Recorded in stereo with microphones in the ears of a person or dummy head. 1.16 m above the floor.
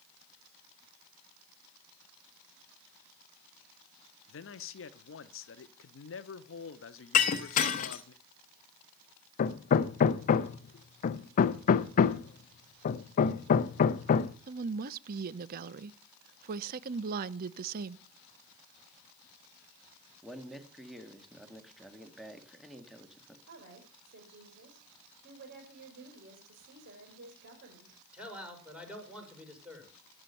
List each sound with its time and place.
4.3 s a man speaking: 60° left (ahead or behind), 1.0 m
7.1 s breaking glass: 40° left (ahead or behind), 0.9 m
9.4 s hammering: 40° left (ahead or behind), 0.5 m
14.5 s a woman speaking: 55° right (ahead or behind), 0.7 m
20.2 s a man speaking: 5° right (ahead or behind), 1.8 m
23.5 s a woman speaking: 50° right (ahead or behind), 4.5 m
28.1 s a man speaking: 10° right (ahead or behind), 5 m